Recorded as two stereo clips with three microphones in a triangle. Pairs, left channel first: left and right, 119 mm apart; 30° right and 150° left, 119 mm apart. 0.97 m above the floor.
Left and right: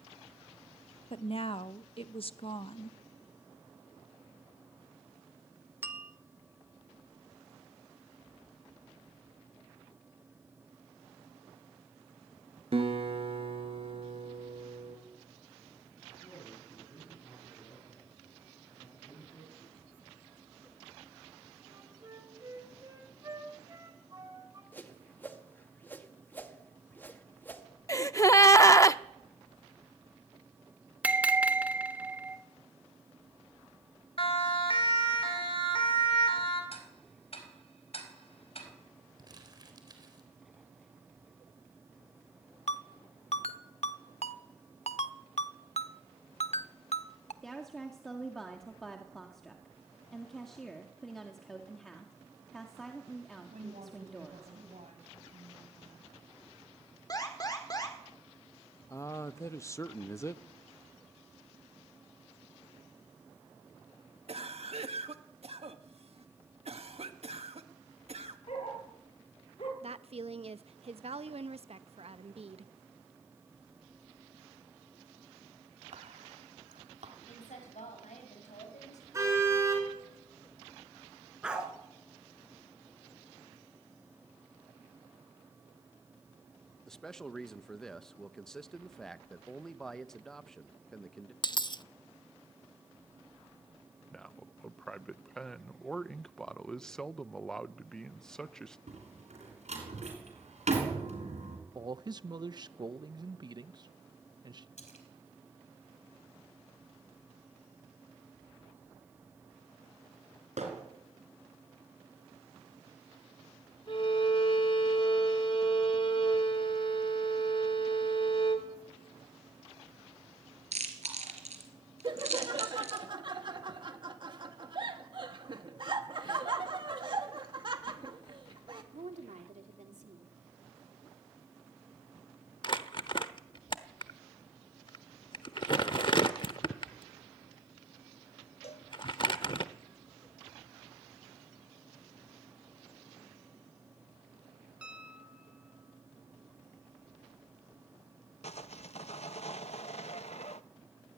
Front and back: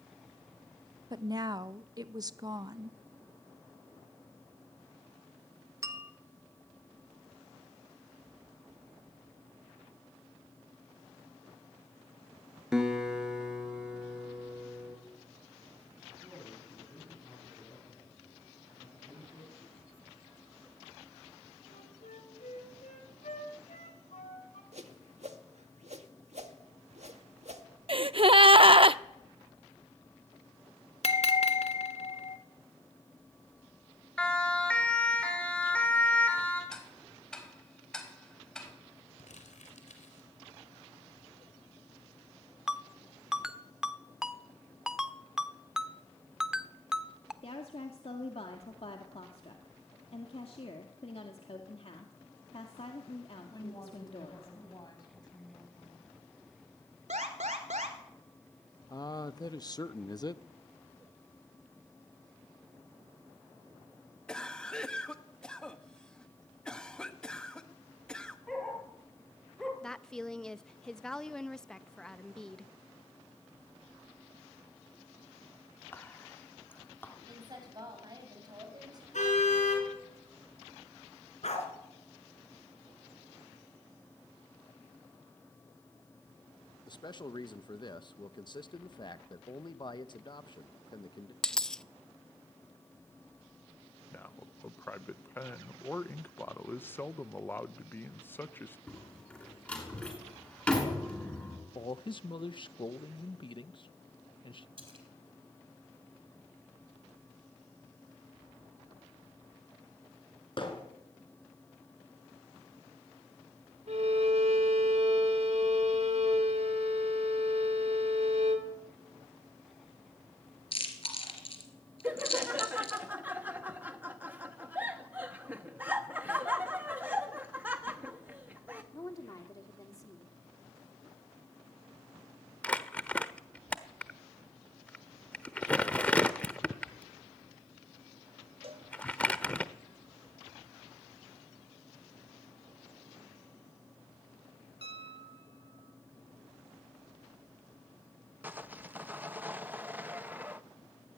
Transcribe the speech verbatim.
But now it was gone. The hours dragged slowly by until five o'clock struck, and the cashier, putting on his coat and hat, passed silently out through the swing doors. Ah, uh, that is certain, is it? That feeling is his value and respect for Adam Bede. The special reason for this will consist in the fact that only by its adoption can the condition. Now, a private pen or ink bottle is seldom allowed to be in such a... All his mother's scoldings and beatings, and she...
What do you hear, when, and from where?
1.1 s a woman speaking: 105° left, 0.8 m
5.8 s a bell: 155° right, 1.1 m
12.7 s a guitar: 125° right, 3.5 m
16.1 s a man speaking: 35° left, 8.5 m
21.7 s a flute: 30° right, 4.5 m
24.7 s a whoosh: 165° left, 1.9 m
27.9 s a gasp: 140° left, 0.6 m
31.0 s a bell: 15° right, 1.7 m
34.2 s a siren: 50° left, 2.5 m; by 36.6 s 45° left, 4 m
36.7 s ticking: 55° left, 4.5 m
39.2 s crumpling: 35° right, 4 m
42.7 s a ringtone: 65° left, 1.1 m
47.4 s a woman speaking: straight ahead, 1.9 m
53.5 s a woman speaking: 85° right, 7 m
57.1 s an alarm: 145° left, 4 m
58.9 s a man speaking: 25° left, 0.7 m
64.3 s a cough: 115° right, 1.8 m
68.5 s a dog barking: 55° left, 5 m
69.8 s a woman speaking: 115° right, 0.9 m
75.9 s whispering: 100° right, 3 m
77.3 s a woman speaking: 95° left, 7.5 m
79.1 s a car horn: 25° right, 7 m
81.4 s a dog barking: 10° right, 4 m
86.9 s a man speaking: 5° left, 0.9 m
91.4 s a dropped coin: 55° left, 0.6 m
94.1 s a man speaking: 10° left, 0.6 m
98.9 s a door slam: 110° right, 7 m
101.8 s a man speaking: 55° right, 0.8 m
104.8 s a splash: 105° left, 4.5 m
110.6 s hammering: 75° right, 5 m
113.9 s a violin: 130° left, 3.5 m
120.7 s chewing: 70° right, 4 m
122.0 s laughter: 135° right, 1.6 m
128.9 s a woman speaking: 90° right, 2.5 m
132.6 s crumpling: 45° left, 1.0 m
138.6 s a cowbell: 115° left, 1.4 m
144.8 s a piano: 170° right, 1.5 m
148.4 s sawing: 75° left, 0.7 m